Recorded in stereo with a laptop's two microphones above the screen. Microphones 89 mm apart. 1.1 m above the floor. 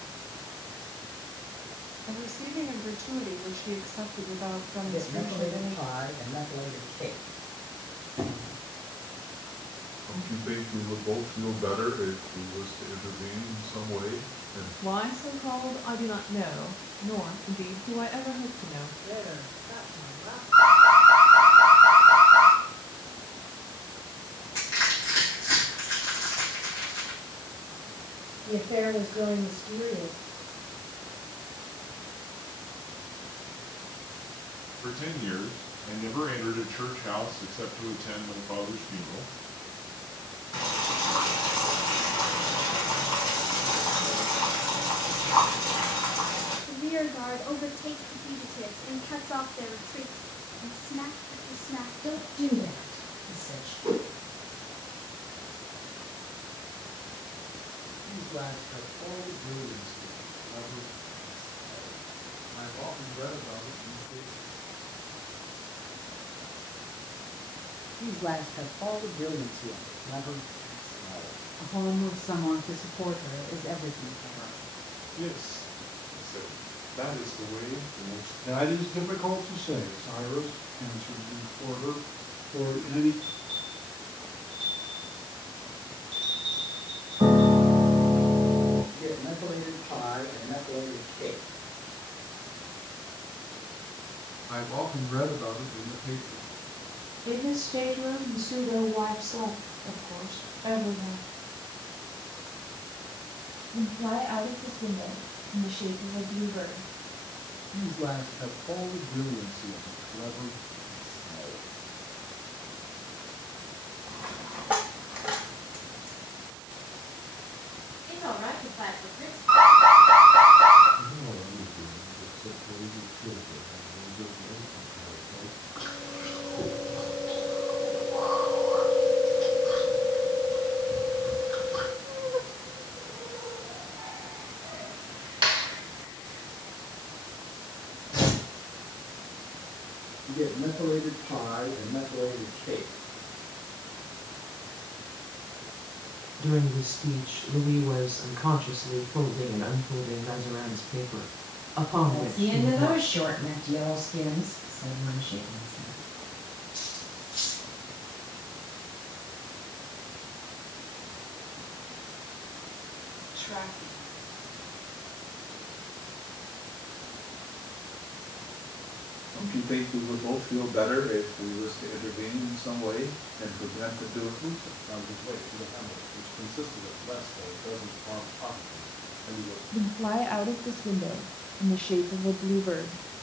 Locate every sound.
2.0 s a woman speaking: 35° right (ahead or behind), 0.8 m
4.8 s a man speaking: 25° left (ahead or behind), 2.5 m
8.2 s a squeak: 45° right (ahead or behind), 0.8 m
10.1 s a man speaking: 20° right (ahead or behind), 1.0 m
14.8 s a woman speaking: 25° left (ahead or behind), 0.8 m
19.0 s a woman speaking: 60° right (ahead or behind), 1.1 m
20.5 s an alarm: 40° left (ahead or behind), 1.2 m
24.6 s crushing: 40° left (ahead or behind), 1.6 m
28.5 s a woman speaking: 85° right, 1.1 m
34.8 s a man speaking: 40° left (ahead or behind), 3 m
40.5 s boiling: 55° left (ahead or behind), 1.4 m
46.7 s a woman speaking: 25° left (ahead or behind), 0.5 m
52.0 s a woman speaking: 5° left (ahead or behind), 1.6 m
53.8 s a whoosh: 55° right (ahead or behind), 1.5 m
58.0 s a man speaking: 55° left (ahead or behind), 3 m
62.5 s a man speaking: 45° left (ahead or behind), 1.3 m
68.0 s a man speaking: 15° left (ahead or behind), 0.5 m
71.6 s a woman speaking: 50° left (ahead or behind), 0.7 m
75.2 s a man speaking: 45° left (ahead or behind), 1.7 m
78.4 s a man speaking: 15° left (ahead or behind), 2 m
83.2 s a bell: 55° left (ahead or behind), 1.6 m
87.2 s a piano: 70° right (ahead or behind), 1.4 m
88.9 s a man speaking: 20° left (ahead or behind), 1.9 m
94.5 s a man speaking: 15° left (ahead or behind), 1.6 m
97.2 s a woman speaking: 45° right (ahead or behind), 0.6 m
103.7 s a woman speaking: centre (ahead or behind), 1.6 m
107.7 s a man speaking: 25° left (ahead or behind), 0.6 m
114.1 s a dropped coin: 15° right (ahead or behind), 1.3 m
118.1 s a woman speaking: 10° left (ahead or behind), 1.9 m
119.5 s an alarm: centre (ahead or behind), 1.4 m
121.0 s a man speaking: 15° left (ahead or behind), 2 m
125.8 s chewing: 5° left (ahead or behind), 1.3 m
132.0 s laughter: 50° right (ahead or behind), 0.6 m
135.4 s a clap: 75° right (ahead or behind), 1.3 m
138.1 s tearing paper: 55° left (ahead or behind), 0.8 m
140.3 s a man speaking: 35° left (ahead or behind), 1.8 m
146.4 s a woman speaking: 20° right (ahead or behind), 0.9 m
152.1 s a woman speaking: 30° left (ahead or behind), 2.5 m
156.7 s cutlery clinking: 60° left (ahead or behind), 0.9 m
163.3 s a woman speaking: 60° left (ahead or behind), 2.5 m
169.3 s a man speaking: 35° left (ahead or behind), 1.6 m
174.4 s a man speaking: 15° left (ahead or behind), 2 m
179.7 s a woman speaking: 10° left (ahead or behind), 0.6 m